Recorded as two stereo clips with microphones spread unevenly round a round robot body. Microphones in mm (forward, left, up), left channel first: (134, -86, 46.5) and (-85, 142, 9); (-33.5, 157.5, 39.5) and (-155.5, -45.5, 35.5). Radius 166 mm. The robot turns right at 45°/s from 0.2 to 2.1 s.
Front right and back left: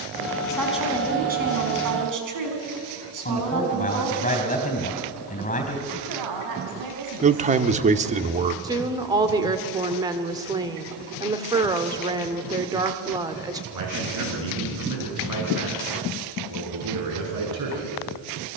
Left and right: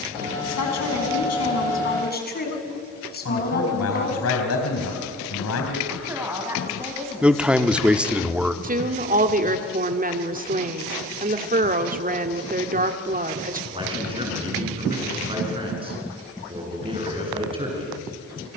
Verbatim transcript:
such a new channel follows truth, On the fourth mile, right less than north, in line to After all, that's their No business. time was wasted in work. Soon all the earthborn men were slain, and the furrows ran with their dark blood as White men are being recruited to fight France, or will be ready to fight Turkey.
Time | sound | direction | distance
0.5 | a woman speaking | 35° left | 5.5 m
3.2 | a man speaking | 20° left | 3.5 m
5.9 | a woman speaking | 160° left | 4 m
7.2 | a man speaking | 160° left | 1.3 m
8.6 | a woman speaking | 160° right | 1.6 m
13.7 | a man speaking | 170° left | 8.5 m